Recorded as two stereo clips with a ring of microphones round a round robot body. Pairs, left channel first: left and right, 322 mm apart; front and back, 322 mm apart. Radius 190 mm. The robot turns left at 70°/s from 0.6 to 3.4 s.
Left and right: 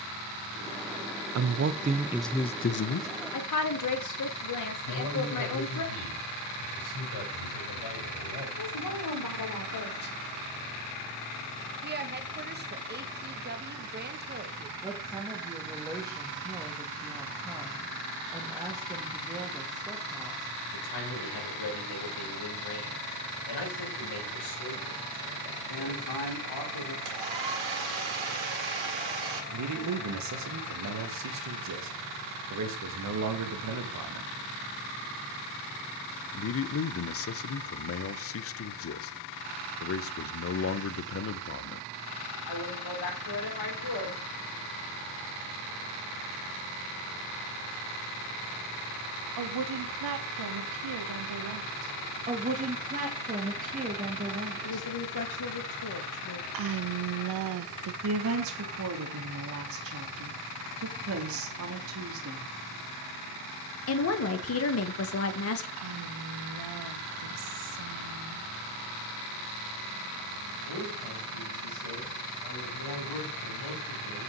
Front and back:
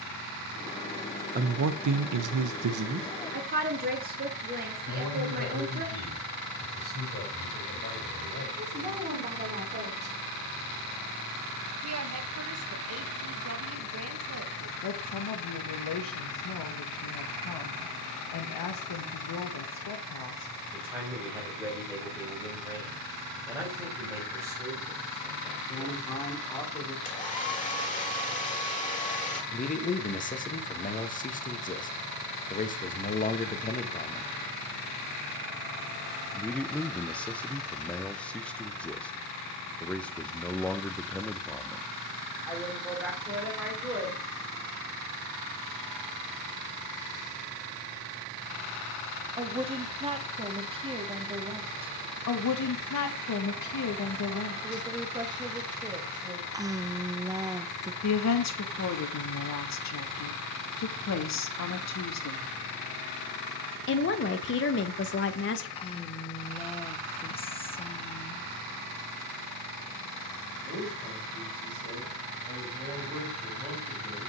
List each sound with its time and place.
1.4 s a man speaking: 120° right, 0.6 m; by 3.1 s 120° left, 0.6 m
3.3 s a woman speaking: 120° left, 2 m; by 5.8 s 115° left, 2 m
4.8 s a man speaking: 65° left, 5.5 m
8.6 s a woman speaking: 110° left, 3.5 m
11.8 s a woman speaking: 145° right, 1.4 m
14.8 s a woman speaking: 10° right, 1.3 m
20.7 s a man speaking: 95° left, 4.5 m
25.7 s a man speaking: 75° left, 3 m
27.1 s a hair dryer: 65° right, 2.5 m
29.5 s a man speaking: 65° right, 1.5 m
36.3 s a man speaking: 85° left, 0.6 m
42.5 s a woman speaking: 95° left, 4 m
49.4 s a woman speaking: 105° right, 1.8 m
52.3 s a woman speaking: 25° right, 1.9 m
54.6 s a woman speaking: 105° left, 1.8 m
56.5 s a woman speaking: 100° right, 0.5 m
58.0 s a woman speaking: 40° right, 1.5 m
63.9 s a woman speaking: 50° left, 0.9 m
65.8 s a woman speaking: 75° right, 1.2 m
70.7 s a man speaking: 105° left, 5 m